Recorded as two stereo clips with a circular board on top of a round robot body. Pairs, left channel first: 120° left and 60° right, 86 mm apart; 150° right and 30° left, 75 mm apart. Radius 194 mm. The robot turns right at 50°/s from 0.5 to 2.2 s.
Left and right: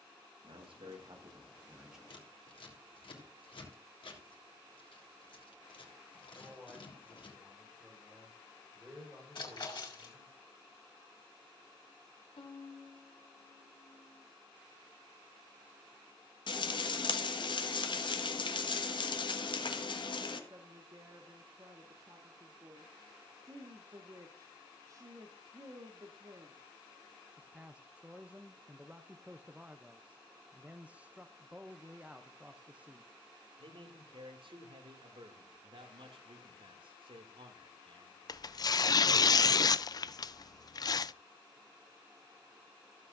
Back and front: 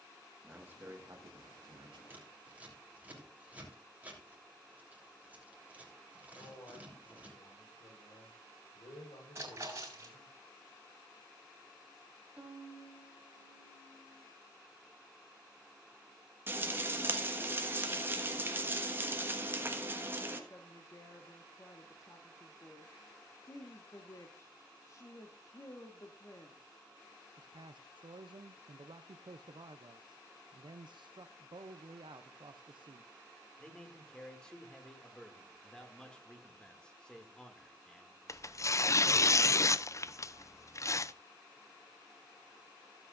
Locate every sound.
0.4 s a man speaking: 45° right, 1.7 m; by 2.0 s 30° left, 1.7 m
2.1 s scissors: 95° left, 3.5 m; by 7.3 s 100° left, 3.5 m
6.3 s a man speaking: 140° right, 4 m
9.3 s a splash: 80° left, 4 m
12.4 s a violin: 100° left, 2 m
16.5 s frying: 90° left, 1.6 m
20.5 s a woman speaking: 105° right, 1.5 m
27.4 s a man speaking: 15° left, 0.6 m
33.6 s a man speaking: 75° right, 2.5 m
38.3 s tearing paper: 160° left, 0.5 m